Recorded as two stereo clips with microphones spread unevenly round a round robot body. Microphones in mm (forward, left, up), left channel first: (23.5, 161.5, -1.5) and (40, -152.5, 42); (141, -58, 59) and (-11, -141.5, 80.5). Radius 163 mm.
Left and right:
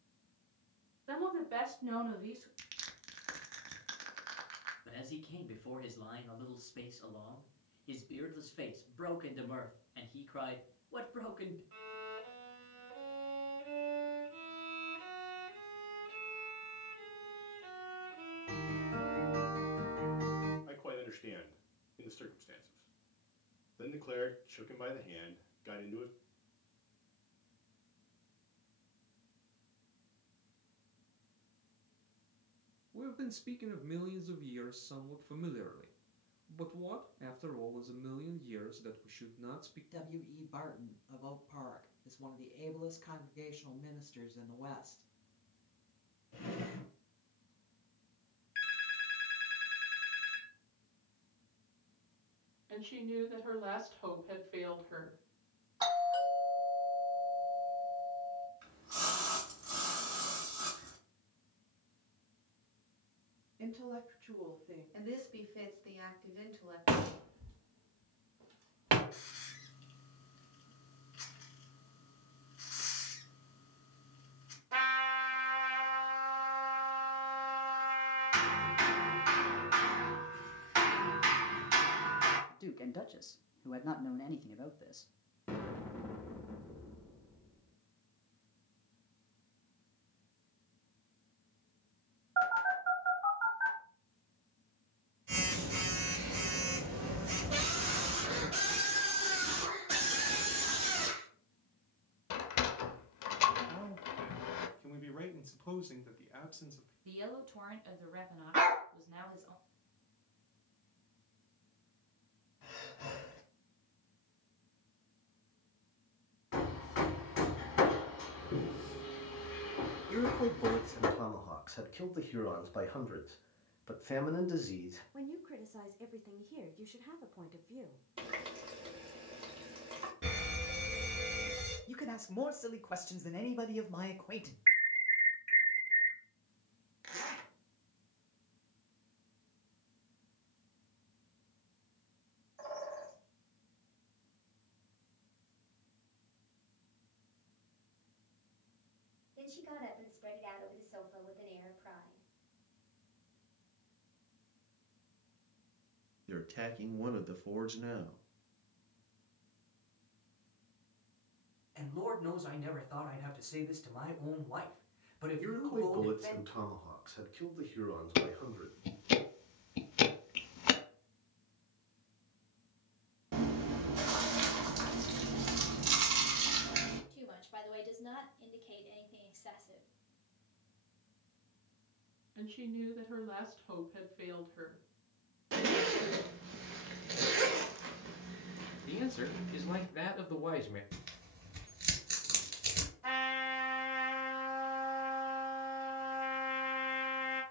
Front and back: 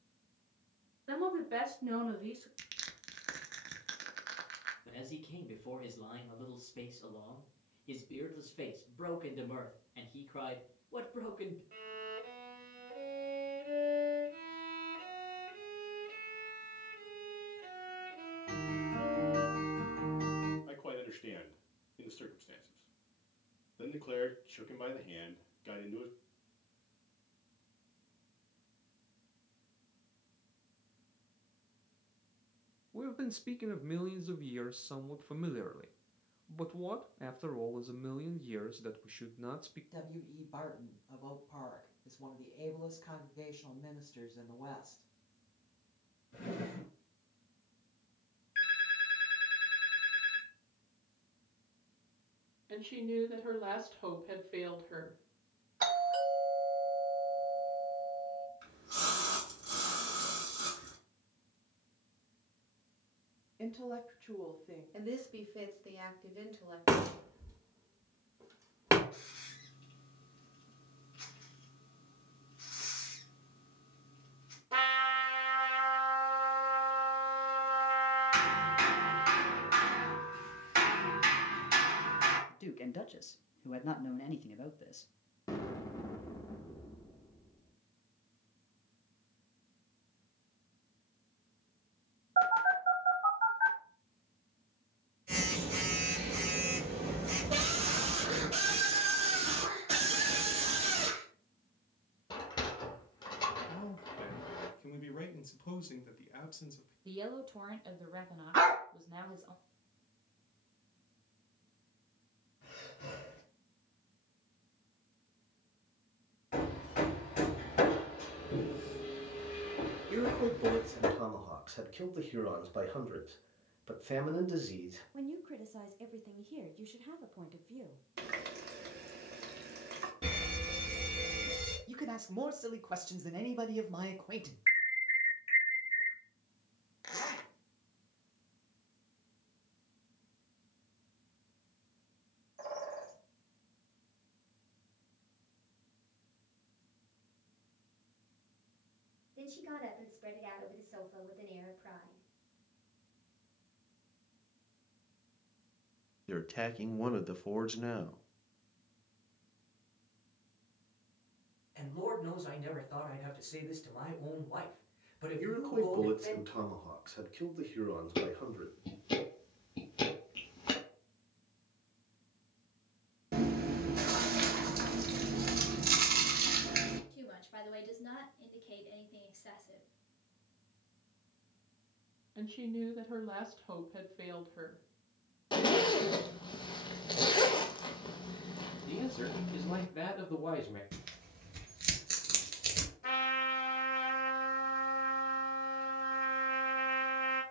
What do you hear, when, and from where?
1.1 s a woman speaking: 135° right, 2.5 m; by 2.5 s 85° right, 1.4 m
2.6 s crushing: 125° right, 0.5 m
4.8 s a man speaking: 60° left, 1.9 m
11.7 s a violin: 120° right, 0.8 m
18.5 s a guitar: 115° right, 2.5 m
20.7 s a man speaking: 30° left, 0.9 m
32.9 s a man speaking: 60° right, 0.5 m
39.9 s a woman speaking: 75° left, 1.3 m
46.3 s a drawer: 55° left, 2 m
48.5 s a phone ringing: 45° left, 1.1 m
52.7 s a woman speaking: 120° right, 2.0 m
55.8 s a doorbell: 165° right, 1.3 m
58.6 s a splash: 140° right, 2.5 m
63.6 s a woman speaking: 55° right, 1.3 m
64.9 s a woman speaking: 95° right, 1.7 m
66.9 s a door slam: 75° right, 1.1 m
69.1 s a hiss: 65° left, 1.3 m
74.7 s a trumpet: 90° right, 1.3 m
78.3 s hammering: 120° right, 2.0 m
82.5 s a man speaking: 30° left, 0.6 m
85.5 s an explosion: 35° left, 1.1 m
92.4 s a phone buzzing: 120° right, 2.5 m
97.5 s a scream: 155° right, 0.6 m
102.3 s a sliding door: 90° left, 0.6 m
103.7 s a man speaking: 15° left, 0.8 m
107.0 s a woman speaking: 90° right, 1.0 m
108.5 s a dog barking: 155° right, 1.6 m
112.6 s breathing: 65° left, 1.1 m
116.5 s hammering: 55° left, 1.6 m
120.1 s a man speaking: 165° left, 0.7 m
125.1 s a woman speaking: 175° right, 0.5 m
128.2 s a running tap: 165° right, 0.6 m
130.2 s a fire alarm: 115° right, 1.6 m
131.9 s a man speaking: 155° left, 0.6 m
134.7 s an alarm: 15° right, 1.4 m
137.0 s a zipper: 35° right, 0.8 m
142.6 s a bird: 100° right, 2.5 m
149.4 s a woman speaking: 140° right, 1.9 m
156.3 s a man speaking: 45° right, 0.6 m
161.8 s a man speaking: 20° left, 2.5 m
165.4 s a man speaking: 135° right, 1.1 m
168.2 s ticking: 90° left, 0.5 m
173.3 s chewing: 120° right, 0.6 m
177.1 s a woman speaking: 25° left, 1.6 m
182.3 s a woman speaking: 90° right, 1.1 m
185.5 s a zipper: 35° right, 0.6 m
188.9 s a man speaking: 65° left, 0.6 m
190.9 s tearing paper: 140° right, 0.7 m
193.0 s a trumpet: 5° right, 1.3 m